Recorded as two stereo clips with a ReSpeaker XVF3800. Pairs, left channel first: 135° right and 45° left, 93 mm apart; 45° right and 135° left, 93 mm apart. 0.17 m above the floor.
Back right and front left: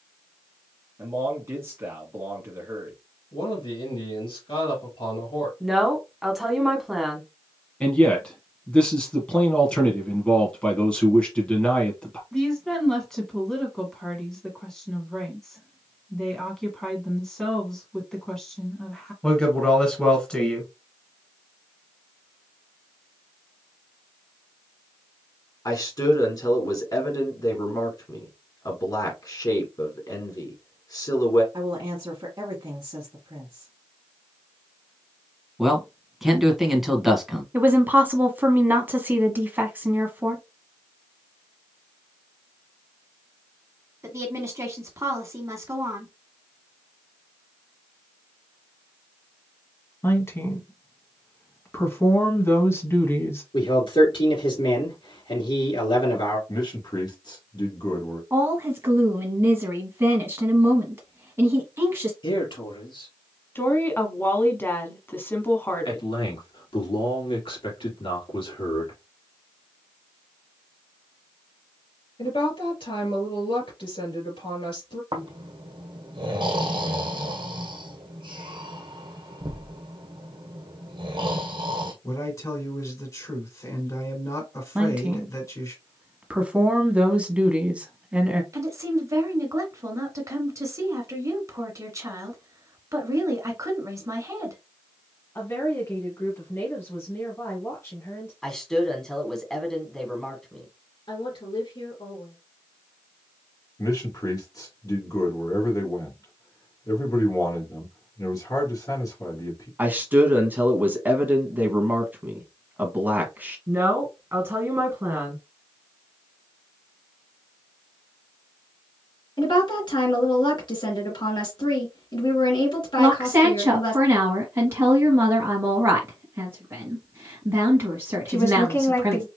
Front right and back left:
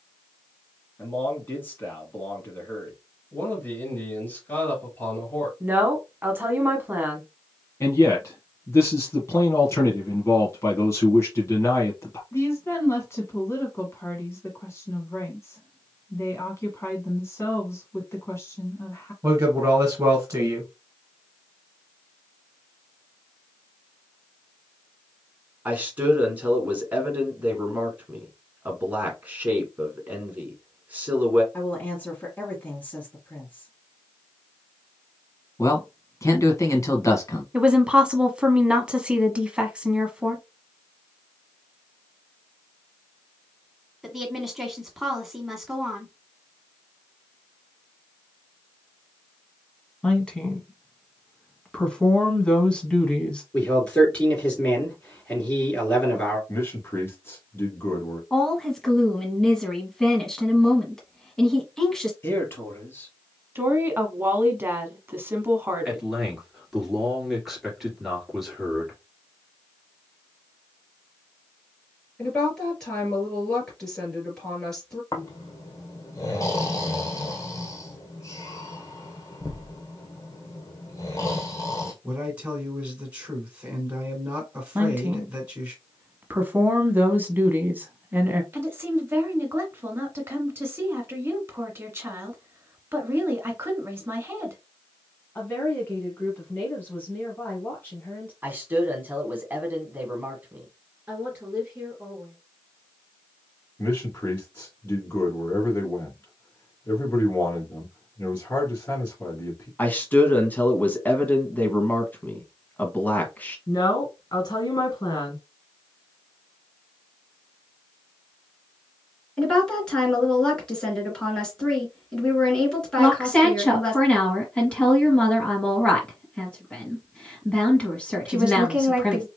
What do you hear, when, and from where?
1.0 s a man speaking: straight ahead, 1.5 m
3.3 s a man speaking: 110° right, 3.5 m
5.6 s a woman speaking: 130° left, 1.2 m
7.8 s a man speaking: 65° right, 1.5 m
12.3 s a woman speaking: 55° right, 1.8 m
19.2 s a man speaking: 155° left, 1.5 m
25.6 s a man speaking: 160° right, 1.7 m
31.5 s a woman speaking: 15° left, 1.3 m
35.6 s a man speaking: 40° right, 1.5 m
37.5 s a woman speaking: 75° left, 1.1 m
44.0 s a woman speaking: 50° left, 1.6 m
50.0 s a woman speaking: 115° right, 1.5 m
53.5 s a man speaking: 120° right, 3 m
56.5 s a man speaking: 105° right, 2.5 m
58.3 s a woman speaking: 30° left, 1.0 m
62.2 s a man speaking: 110° right, 3 m
63.5 s a woman speaking: straight behind, 1.1 m
65.8 s a man speaking: 140° right, 3 m
72.2 s a woman speaking: 130° right, 3 m
75.1 s snoring: 10° left, 1.3 m
82.0 s a man speaking: 160° right, 2 m
84.8 s a woman speaking: 105° left, 1.0 m
88.5 s a woman speaking: 85° left, 1.5 m
95.3 s a woman speaking: 95° right, 1.3 m
98.4 s a man speaking: 150° left, 1.5 m
101.1 s a woman speaking: 150° right, 2.5 m
103.8 s a man speaking: 105° right, 2.5 m
109.8 s a man speaking: straight ahead, 1.2 m
113.7 s a woman speaking: 15° right, 2.5 m
119.4 s a woman speaking: 125° right, 3 m
123.0 s a woman speaking: 20° left, 1.4 m
128.3 s a woman speaking: 155° right, 1.3 m